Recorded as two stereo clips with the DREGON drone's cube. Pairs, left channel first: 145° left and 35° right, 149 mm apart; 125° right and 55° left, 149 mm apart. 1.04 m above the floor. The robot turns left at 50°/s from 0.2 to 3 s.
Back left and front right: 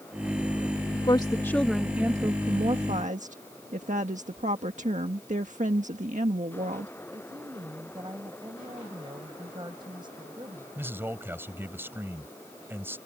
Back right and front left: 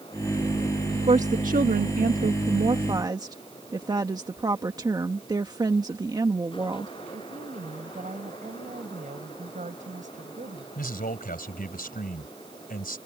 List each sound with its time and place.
0.9 s a woman speaking: 95° left; by 6.9 s 5° right
7.1 s a woman speaking: 25° left
10.8 s a man speaking: 110° right